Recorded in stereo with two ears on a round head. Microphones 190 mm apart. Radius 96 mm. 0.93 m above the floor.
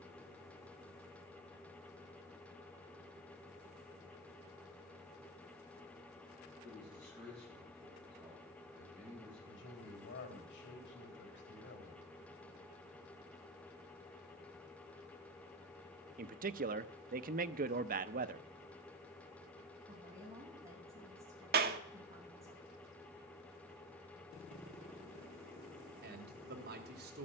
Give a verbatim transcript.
It was disgraceful. The Indians controlled the environment, chosen to extend. In particular, they can make good or bad weather. And the mighty storm.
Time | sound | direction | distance
6.6 | a man speaking | 5° right (ahead or behind) | 7.5 m
9.5 | a man speaking | 60° left (ahead or behind) | 4.5 m
16.2 | a man speaking | 40° right (ahead or behind) | 0.7 m
19.9 | a woman speaking | 15° right (ahead or behind) | 9 m
21.5 | a clap | 50° right (ahead or behind) | 1.0 m
26.0 | a man speaking | 55° right (ahead or behind) | 2.5 m